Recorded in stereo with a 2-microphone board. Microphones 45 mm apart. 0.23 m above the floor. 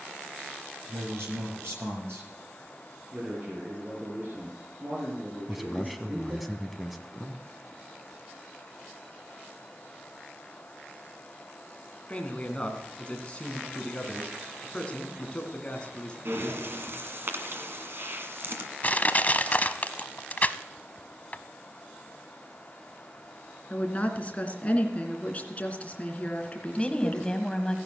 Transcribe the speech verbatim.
There was no response. Literature is revolution. Modern literature is Russia rising against Iran? Strangely enough, as it seemed to the others, the person who took the gas was I would not discuss anything of which the justice may hereafter be disputed. Many of them were among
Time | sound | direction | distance
0.9 | a man speaking | 65° right (ahead or behind) | 5.5 m
3.1 | a man speaking | 40° right (ahead or behind) | 5 m
5.5 | a man speaking | 5° right (ahead or behind) | 1.6 m
12.1 | a man speaking | 20° left (ahead or behind) | 3 m
16.2 | breathing | 55° right (ahead or behind) | 1.8 m
18.8 | crushing | 35° left (ahead or behind) | 0.6 m
23.7 | a woman speaking | 30° left (ahead or behind) | 2.5 m
26.8 | a woman speaking | 20° left (ahead or behind) | 1.5 m